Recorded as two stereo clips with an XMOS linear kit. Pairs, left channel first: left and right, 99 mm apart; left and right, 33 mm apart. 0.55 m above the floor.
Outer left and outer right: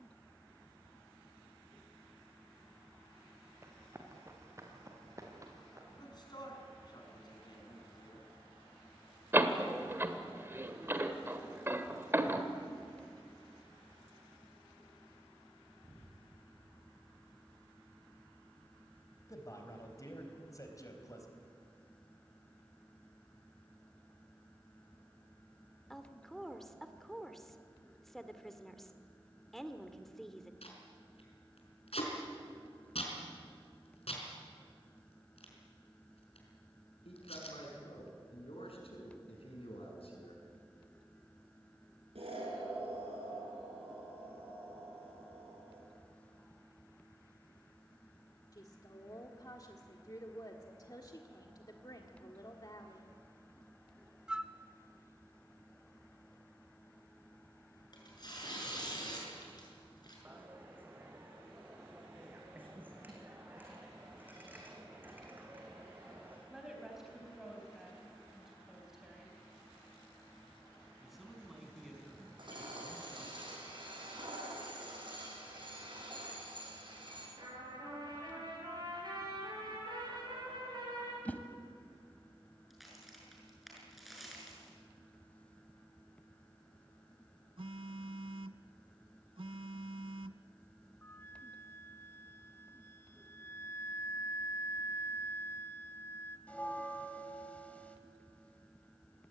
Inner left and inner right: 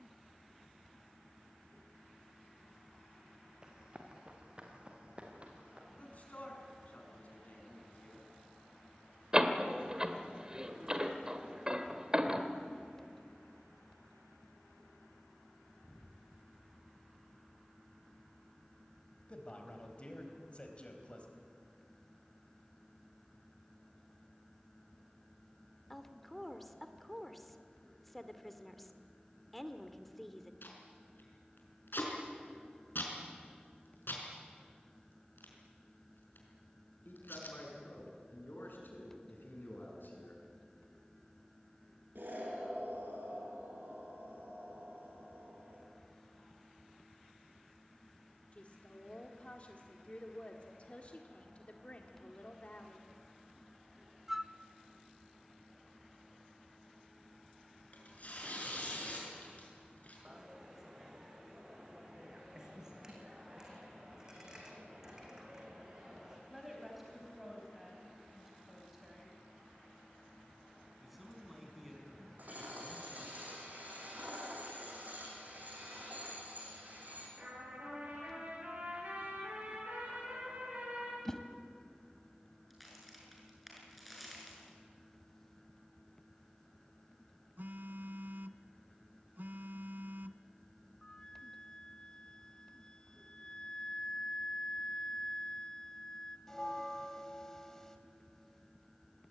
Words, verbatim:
Goodbye, Ronald dear, said Joe pleasantly. Of course, of course, said the prisoners. Anyone can see he's a... He's got my throat, and yours too, if he knew I was here. She stole cautiously through the woods until she came to the brink of a little valley. Let it rest with Rose, then, interposed Harry. If someone like me had heard,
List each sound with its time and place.
3.6 s running footsteps: 25° right (ahead or behind), 4.5 m; by 5.8 s 35° right (ahead or behind), 5.5 m
5.9 s a man speaking: 45° left (ahead or behind), 5.5 m
9.3 s a door slam: 25° right (ahead or behind), 1.8 m
15.7 s an explosion: 35° right (ahead or behind), 6 m
19.3 s a man speaking: 35° left (ahead or behind), 4 m
25.9 s a woman speaking: 5° left (ahead or behind), 1.7 m
30.6 s tape being pulled: 85° left, 5 m
37.0 s a man speaking: 70° left (ahead or behind), 7 m
42.1 s an explosion: 80° right, 8 m
48.5 s a woman speaking: 40° left (ahead or behind), 1.7 m
54.3 s a flute: 10° right (ahead or behind), 0.8 m
57.8 s tearing paper: 45° left (ahead or behind), 7 m
60.2 s a dropped coin: 20° right (ahead or behind), 4 m
66.5 s a woman speaking: 5° right (ahead or behind), 4 m
71.0 s a man speaking: centre (ahead or behind), 5 m
72.4 s hammering: 55° right (ahead or behind), 8 m
77.4 s a trumpet: 50° right (ahead or behind), 8 m
81.2 s a whoosh: 15° left (ahead or behind), 1.4 m
82.7 s a crack: centre (ahead or behind), 7 m
87.6 s a phone buzzing: 65° right (ahead or behind), 0.8 m
91.0 s a flute: 25° left (ahead or behind), 0.8 m
96.5 s a bell: 15° left (ahead or behind), 2 m